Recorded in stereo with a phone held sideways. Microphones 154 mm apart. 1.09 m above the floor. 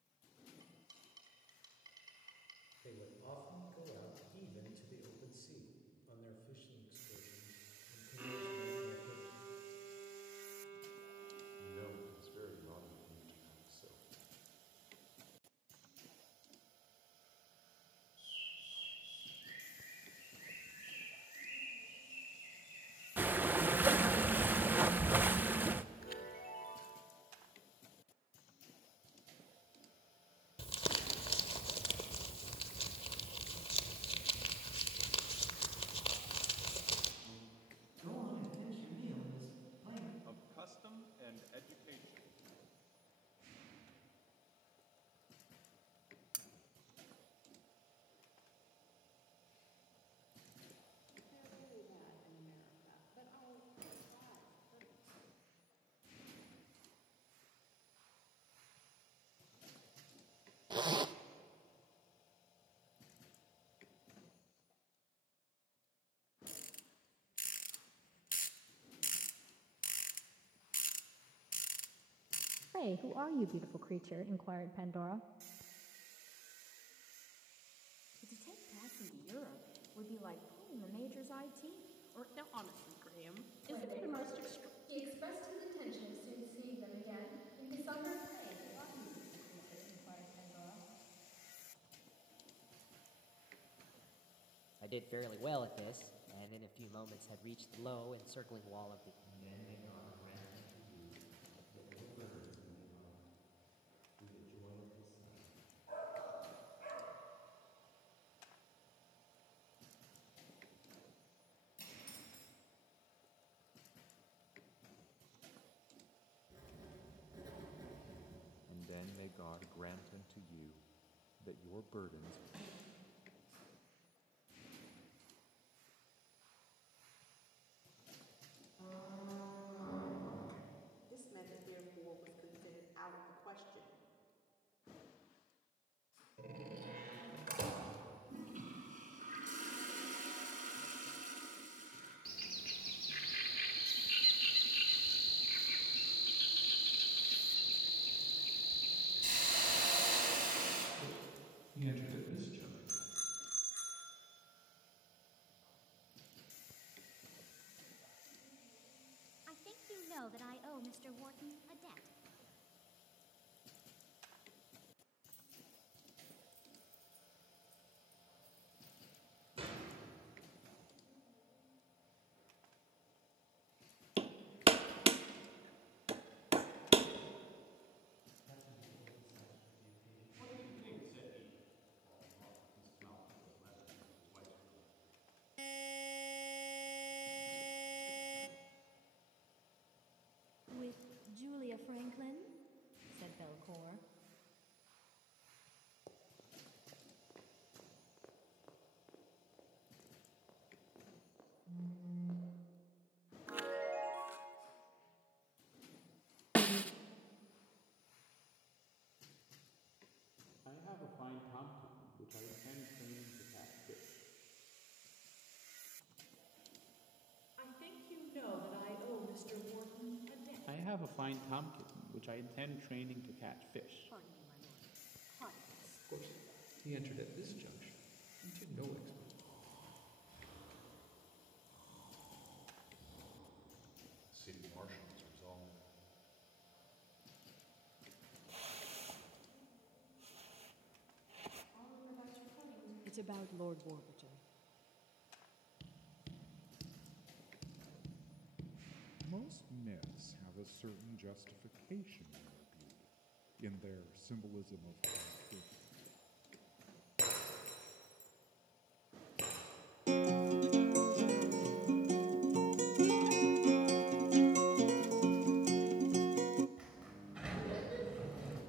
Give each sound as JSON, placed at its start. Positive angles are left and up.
{"t": 0.6, "sound": "cutlery clinking", "side_deg": -25, "distance_m": 4.5}
{"t": 2.8, "sound": "a man speaking", "side_deg": 75, "distance_m": 5.0}
{"t": 8.2, "sound": "a violin", "side_deg": -10, "distance_m": 4.5}
{"t": 11.6, "sound": "a man speaking", "side_deg": -35, "distance_m": 4.0}
{"t": 18.2, "sound": "a bird", "side_deg": 55, "distance_m": 10.0}
{"t": 23.2, "sound": "breathing", "side_deg": -10, "distance_m": 0.7}
{"t": 26.0, "sound": "a chime", "side_deg": 75, "distance_m": 1.6}
{"t": 30.6, "sound": "crumpling", "side_deg": 40, "distance_m": 1.5}
{"t": 37.2, "sound": "a man speaking", "side_deg": -40, "distance_m": 8.5}
{"t": 40.2, "sound": "a man speaking", "side_deg": -25, "distance_m": 2.0}
{"t": 46.3, "sound": "cutlery clinking", "side_deg": -30, "distance_m": 0.5}
{"t": 51.3, "sound": "a woman speaking", "side_deg": 80, "distance_m": 3.5}
{"t": 53.8, "sound": "a dropped coin", "side_deg": -5, "distance_m": 3.5}
{"t": 60.7, "sound": "a zipper", "side_deg": -30, "distance_m": 0.6}
{"t": 66.5, "sound": "a rattle", "side_deg": 65, "distance_m": 0.8}
{"t": 72.7, "sound": "a woman speaking", "side_deg": -25, "distance_m": 0.7}
{"t": 78.2, "sound": "a woman speaking", "side_deg": 15, "distance_m": 2.0}
{"t": 82.4, "sound": "a woman speaking", "side_deg": 5, "distance_m": 1.8}
{"t": 83.7, "sound": "a woman speaking", "side_deg": -25, "distance_m": 7.0}
{"t": 88.3, "sound": "a woman speaking", "side_deg": 20, "distance_m": 7.0}
{"t": 94.8, "sound": "a man speaking", "side_deg": 35, "distance_m": 0.9}
{"t": 99.2, "sound": "a man speaking", "side_deg": 50, "distance_m": 9.0}
{"t": 105.9, "sound": "a shout", "side_deg": 75, "distance_m": 5.5}
{"t": 111.8, "sound": "cutlery clinking", "side_deg": 70, "distance_m": 5.5}
{"t": 116.5, "sound": "writing", "side_deg": -25, "distance_m": 7.0}
{"t": 118.7, "sound": "a man speaking", "side_deg": 35, "distance_m": 0.9}
{"t": 122.5, "sound": "a snare drum", "side_deg": -5, "distance_m": 8.0}
{"t": 128.8, "sound": "a squeak", "side_deg": 25, "distance_m": 3.0}
{"t": 131.1, "sound": "a woman speaking", "side_deg": 30, "distance_m": 3.5}
{"t": 136.4, "sound": "a door slam", "side_deg": -70, "distance_m": 4.0}
{"t": 138.3, "sound": "a toilet flushing", "side_deg": -60, "distance_m": 4.5}
{"t": 142.2, "sound": "a bird", "side_deg": 80, "distance_m": 2.5}
{"t": 149.2, "sound": "a hiss", "side_deg": -65, "distance_m": 6.5}
{"t": 151.0, "sound": "a man speaking", "side_deg": -50, "distance_m": 8.5}
{"t": 152.9, "sound": "a bicycle bell", "side_deg": 20, "distance_m": 4.0}
{"t": 159.5, "sound": "a woman speaking", "side_deg": 5, "distance_m": 1.1}
{"t": 165.3, "sound": "keys jangling", "side_deg": 45, "distance_m": 5.0}
{"t": 169.6, "sound": "a gunshot", "side_deg": -40, "distance_m": 5.0}
{"t": 174.2, "sound": "hammering", "side_deg": -40, "distance_m": 0.8}
{"t": 178.4, "sound": "a man speaking", "side_deg": 60, "distance_m": 5.0}
{"t": 180.4, "sound": "a man speaking", "side_deg": 10, "distance_m": 8.0}
{"t": 185.6, "sound": "a buzzer", "side_deg": -55, "distance_m": 1.1}
{"t": 190.7, "sound": "a woman speaking", "side_deg": -50, "distance_m": 1.5}
{"t": 196.1, "sound": "running footsteps", "side_deg": 55, "distance_m": 1.8}
{"t": 201.7, "sound": "a phone buzzing", "side_deg": -25, "distance_m": 8.0}
{"t": 203.5, "sound": "a chime", "side_deg": -15, "distance_m": 1.1}
{"t": 206.6, "sound": "a snare drum", "side_deg": 10, "distance_m": 0.7}
{"t": 210.7, "sound": "a man speaking", "side_deg": 45, "distance_m": 2.5}
{"t": 217.6, "sound": "a woman speaking", "side_deg": 80, "distance_m": 4.0}
{"t": 220.7, "sound": "a man speaking", "side_deg": -50, "distance_m": 1.2}
{"t": 224.1, "sound": "a woman speaking", "side_deg": -5, "distance_m": 2.0}
{"t": 226.1, "sound": "a man speaking", "side_deg": -75, "distance_m": 2.5}
{"t": 229.4, "sound": "snoring", "side_deg": 70, "distance_m": 8.5}
{"t": 234.2, "sound": "a man speaking", "side_deg": 10, "distance_m": 5.0}
{"t": 238.5, "sound": "a whoosh", "side_deg": -45, "distance_m": 0.9}
{"t": 241.7, "sound": "a woman speaking", "side_deg": 40, "distance_m": 7.0}
{"t": 243.1, "sound": "a woman speaking", "side_deg": -50, "distance_m": 0.7}
{"t": 245.8, "sound": "tapping", "side_deg": 65, "distance_m": 2.5}
{"t": 249.2, "sound": "a man speaking", "side_deg": -65, "distance_m": 0.7}
{"t": 255.0, "sound": "breaking glass", "side_deg": -50, "distance_m": 5.0}
{"t": 260.1, "sound": "a guitar", "side_deg": -50, "distance_m": 0.6}
{"t": 266.8, "sound": "a sliding door", "side_deg": -5, "distance_m": 5.0}